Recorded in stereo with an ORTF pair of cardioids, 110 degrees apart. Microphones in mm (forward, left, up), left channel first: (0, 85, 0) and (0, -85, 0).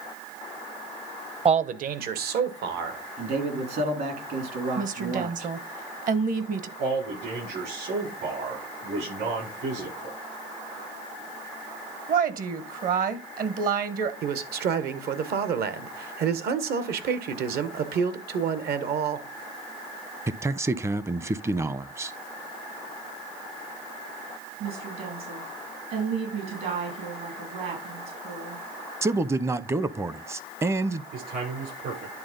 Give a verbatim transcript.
all the danger so far. And David would settle back against a rock. Mister Denzel, and leave me to... All the danger so far was non-physical. Why do you cry and blind your... He was striving for the fatherland, and his unselfish patriotism appealed to one and all. A taxicab and fifty dollars. Mister Denzel, and leave me to die here like a rat in its hole. Sybil did not go to parties, and... His timing was perfect.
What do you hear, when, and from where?
1.4 s a man speaking: 35° right, 0.8 m; by 3.0 s 80° right, 2.5 m
3.2 s a man speaking: 60° right, 4 m
4.8 s a woman speaking: 50° right, 1.3 m
6.8 s a man speaking: 70° right, 6 m
12.1 s a woman speaking: 55° right, 1.4 m
14.2 s a man speaking: 65° right, 1.4 m
20.3 s a man speaking: 15° right, 0.7 m
24.6 s a woman speaking: 65° right, 3.5 m
29.0 s a man speaking: 15° right, 0.7 m
31.1 s a man speaking: 60° right, 7 m